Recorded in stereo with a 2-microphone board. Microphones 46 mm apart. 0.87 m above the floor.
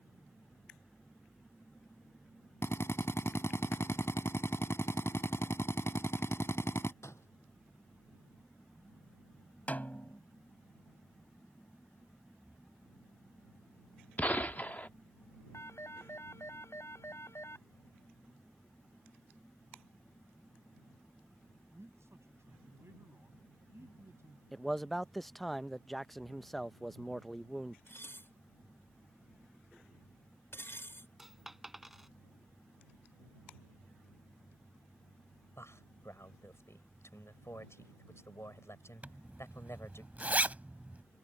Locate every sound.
2.6 s a drill: 70° left (ahead or behind)
7.0 s a door slam: 75° left (ahead or behind)
9.7 s a snare drum: 40° left (ahead or behind)
14.2 s a gunshot: 35° left (ahead or behind)
15.5 s a phone ringing: 85° left
21.7 s a man speaking: 80° right
24.5 s a man speaking: 5° left (ahead or behind)
27.9 s dishes clattering: 65° left (ahead or behind)
31.2 s a dropped coin: 5° right (ahead or behind)
35.6 s a man speaking: 80° left
39.0 s a zipper: 35° right (ahead or behind)